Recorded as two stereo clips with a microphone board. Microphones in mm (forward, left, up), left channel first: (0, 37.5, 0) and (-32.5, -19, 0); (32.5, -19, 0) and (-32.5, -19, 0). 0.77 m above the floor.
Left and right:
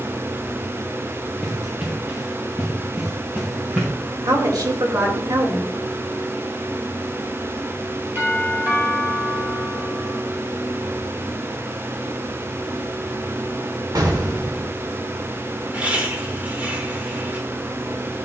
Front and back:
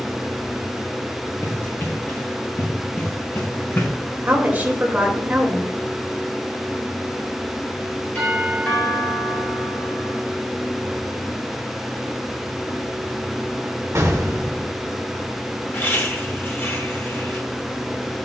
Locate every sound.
1.4 s running footsteps: 50° right, 5 m; by 3.9 s 55° right, 3 m
4.2 s a woman speaking: 115° right, 2.5 m
8.2 s a doorbell: 65° right, 4 m
13.9 s an explosion: 135° right, 1.4 m
15.7 s laughter: 55° right, 3 m